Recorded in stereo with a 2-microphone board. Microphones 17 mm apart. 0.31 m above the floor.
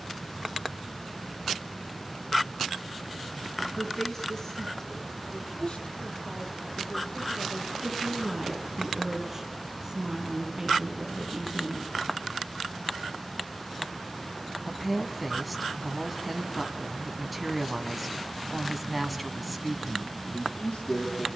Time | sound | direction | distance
3.8 | a woman speaking | 20° left (ahead or behind) | 5 m
5.3 | a woman speaking | 60° left (ahead or behind) | 9.5 m
7.8 | a woman speaking | 25° right (ahead or behind) | 9.5 m
14.7 | a woman speaking | 5° right (ahead or behind) | 3 m
20.3 | a man speaking | 75° left (ahead or behind) | 7 m